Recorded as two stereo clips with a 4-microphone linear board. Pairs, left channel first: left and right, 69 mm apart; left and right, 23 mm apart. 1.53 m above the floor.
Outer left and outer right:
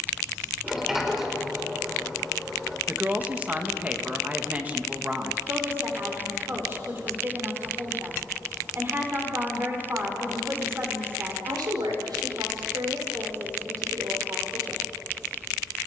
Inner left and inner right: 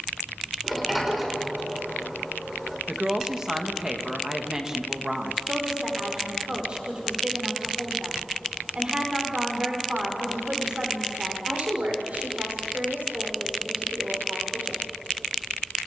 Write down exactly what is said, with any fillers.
The girls who signed the paper I have mentioned will rise. Sophie set out on a coach which was big enough to hold them, and had not gone very far when the hooded cousin said, "As she worked, she passed curious glances into the old hall kitchen.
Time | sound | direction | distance
0.6 | a sliding door | 5° right (ahead or behind) | 3.5 m
2.9 | a woman speaking | 20° right (ahead or behind) | 2.5 m
5.5 | a woman speaking | 35° right (ahead or behind) | 4.5 m
11.4 | a woman speaking | 80° right | 5.5 m